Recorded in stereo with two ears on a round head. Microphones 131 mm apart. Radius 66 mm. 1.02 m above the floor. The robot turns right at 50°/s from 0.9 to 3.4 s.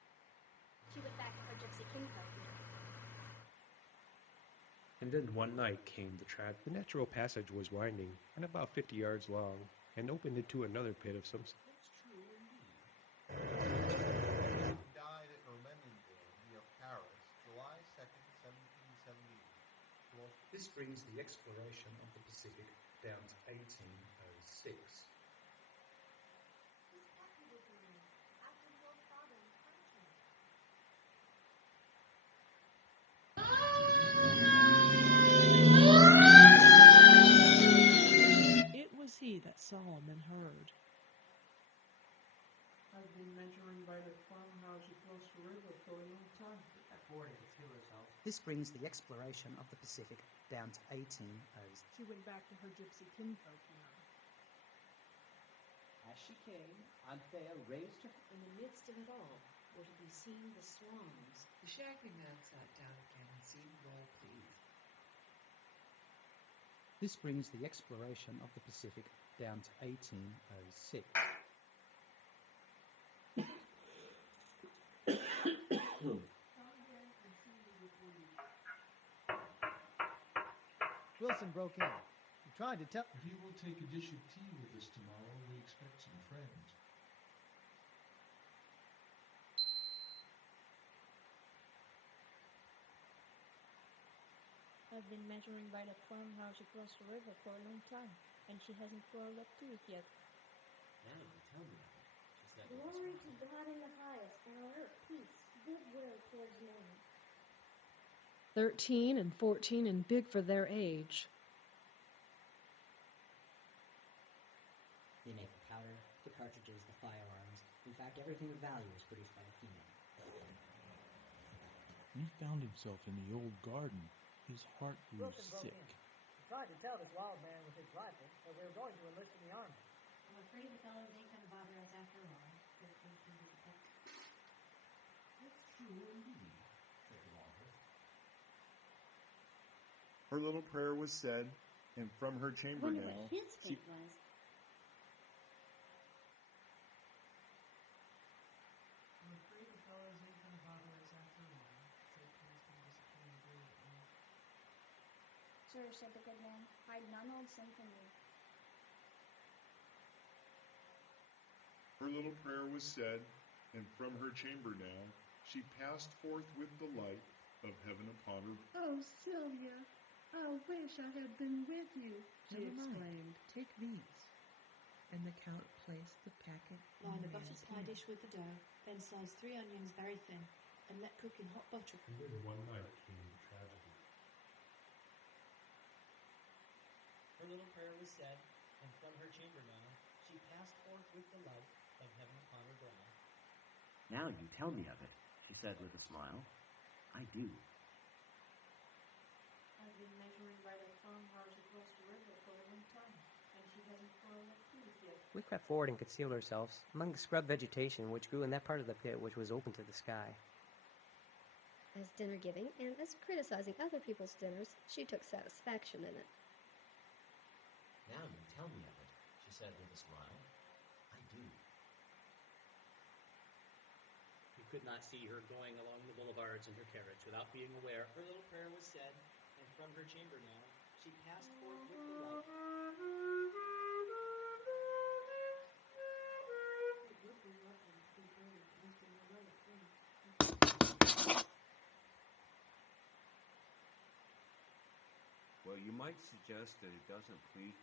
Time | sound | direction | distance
0.9 | a woman speaking | 140° left | 3 m
5.0 | a man speaking | 70° left (ahead or behind) | 1.2 m
6.7 | a man speaking | 55° left (ahead or behind) | 0.6 m
11.6 | a man speaking | 45° right (ahead or behind) | 4.5 m
13.3 | a sliding door | 65° right (ahead or behind) | 3.5 m
14.8 | a man speaking | 5° left (ahead or behind) | 5.5 m
20.5 | a man speaking | 70° right (ahead or behind) | 4.5 m
26.9 | a woman speaking | 30° right (ahead or behind) | 5.5 m
33.4 | a siren | 60° right (ahead or behind) | 2.5 m
38.7 | a woman speaking | 45° right (ahead or behind) | 0.6 m
42.9 | a woman speaking | 20° left (ahead or behind) | 6 m
46.7 | a man speaking | 20° left (ahead or behind) | 9.5 m
48.2 | a man speaking | 20° left (ahead or behind) | 1.3 m
51.9 | a woman speaking | 25° left (ahead or behind) | 1.3 m
56.0 | a man speaking | centre (ahead or behind) | 2.5 m
58.3 | a woman speaking | 45° left (ahead or behind) | 3.5 m
61.6 | a woman speaking | 60° right (ahead or behind) | 4.5 m
67.0 | a man speaking | 35° left (ahead or behind) | 0.6 m
71.2 | a clap | 15° left (ahead or behind) | 4 m
73.4 | a cough | 40° right (ahead or behind) | 0.7 m
76.5 | a woman speaking | 30° left (ahead or behind) | 6.5 m
78.4 | hammering | 5° left (ahead or behind) | 4 m
81.2 | a man speaking | 5° left (ahead or behind) | 0.7 m
83.1 | a man speaking | 5° left (ahead or behind) | 6.5 m
89.6 | a chime | 40° right (ahead or behind) | 1.5 m
94.9 | a woman speaking | 40° right (ahead or behind) | 1.5 m
101.0 | a man speaking | 80° right | 3.5 m
102.6 | a woman speaking | 40° right (ahead or behind) | 3 m
108.6 | a woman speaking | 35° left (ahead or behind) | 0.6 m
115.2 | a man speaking | 40° right (ahead or behind) | 3.5 m
120.2 | a zipper | 45° right (ahead or behind) | 3.5 m
122.1 | a man speaking | 40° right (ahead or behind) | 0.5 m
125.2 | a man speaking | 20° right (ahead or behind) | 2 m
130.3 | a woman speaking | 5° right (ahead or behind) | 9.5 m
133.8 | a drawer | 80° right | 4.5 m
135.4 | a man speaking | 20° right (ahead or behind) | 8.5 m
140.3 | a man speaking | 20° right (ahead or behind) | 1.1 m
142.8 | a woman speaking | 45° right (ahead or behind) | 2.5 m
149.2 | a woman speaking | 25° right (ahead or behind) | 9 m
155.7 | a woman speaking | 65° left (ahead or behind) | 2.5 m
162.0 | a man speaking | 75° left (ahead or behind) | 2.5 m
168.7 | a woman speaking | 65° right (ahead or behind) | 1.9 m
172.5 | a woman speaking | 70° right (ahead or behind) | 1.1 m
177.0 | a woman speaking | 50° right (ahead or behind) | 2 m
182.1 | a man speaking | 50° left (ahead or behind) | 4 m
187.4 | a man speaking | 50° right (ahead or behind) | 4 m
194.1 | a man speaking | 15° right (ahead or behind) | 1.9 m
199.8 | a woman speaking | 20° left (ahead or behind) | 6.5 m
205.3 | a man speaking | 20° left (ahead or behind) | 0.7 m
211.9 | a woman speaking | 45° left (ahead or behind) | 1.1 m
218.1 | a man speaking | 30° left (ahead or behind) | 6 m
224.6 | a man speaking | 75° right (ahead or behind) | 3 m
228.2 | a man speaking | 50° left (ahead or behind) | 3.5 m
231.4 | a flute | 10° left (ahead or behind) | 6.5 m
237.0 | a woman speaking | 20° right (ahead or behind) | 10 m
240.4 | writing | 5° left (ahead or behind) | 0.5 m
245.6 | a man speaking | 20° left (ahead or behind) | 1.4 m